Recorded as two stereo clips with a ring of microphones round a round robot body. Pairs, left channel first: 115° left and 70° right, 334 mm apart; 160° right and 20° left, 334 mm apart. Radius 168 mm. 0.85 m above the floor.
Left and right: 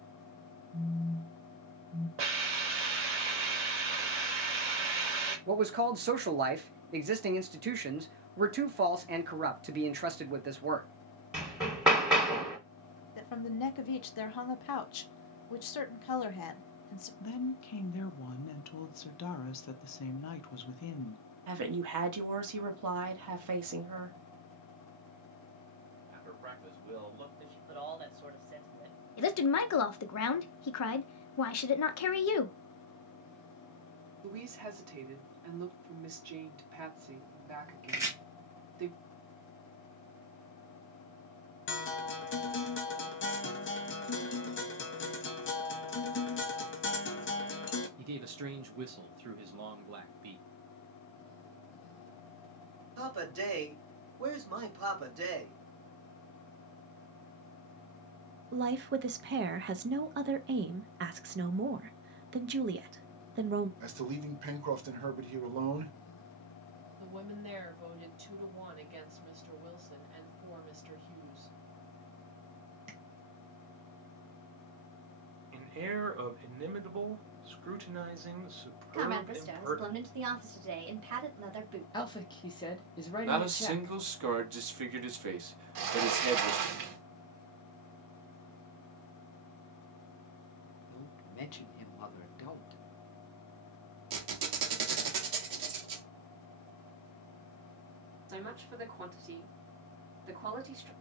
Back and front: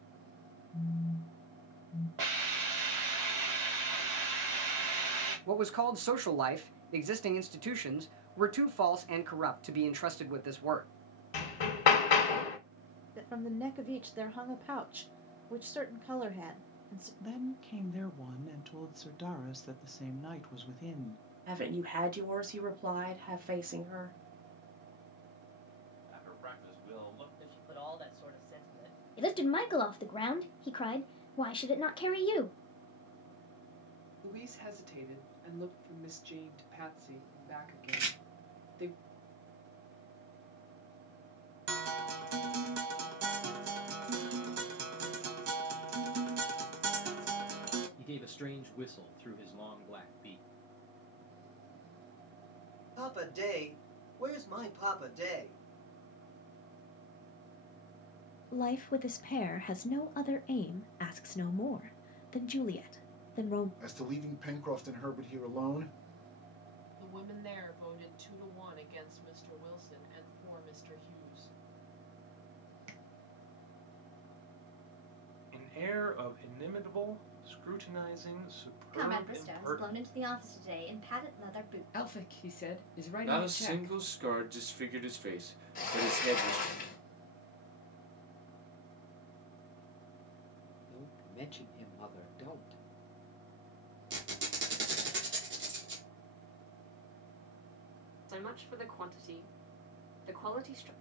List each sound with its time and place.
0.7 s a phone buzzing: 40° right, 2.0 m
2.2 s a hiss: 15° right, 1.6 m
5.5 s a man speaking: 10° right, 0.7 m
11.3 s hammering: 155° right, 1.2 m
13.2 s a woman speaking: 105° left, 0.6 m
17.2 s a woman speaking: 115° left, 0.6 m
21.5 s a woman speaking: 40° right, 1.2 m
26.1 s a man speaking: straight ahead, 1.2 m
27.4 s a man speaking: 55° right, 1.6 m
29.2 s a woman speaking: 130° left, 0.6 m
34.2 s a woman speaking: 30° right, 1.5 m
37.9 s chopping: 10° left, 1.2 m
41.7 s a guitar: 60° left, 0.8 m
48.0 s a man speaking: 75° right, 0.7 m
53.0 s a man speaking: 45° right, 1.9 m
58.5 s a woman speaking: 105° right, 0.5 m
63.8 s a man speaking: 65° right, 1.1 m
67.0 s a woman speaking: straight ahead, 1.5 m
72.9 s tapping: 5° left, 1.4 m
75.5 s a man speaking: 15° right, 1.2 m
78.9 s a woman speaking: 30° right, 1.5 m
81.9 s a man speaking: 175° left, 0.9 m
83.2 s a man speaking: 35° right, 1.1 m
85.8 s a sliding door: 95° right, 0.8 m
90.9 s a man speaking: 130° left, 0.8 m
94.1 s a squeak: 35° right, 1.4 m
98.3 s a woman speaking: 10° right, 1.7 m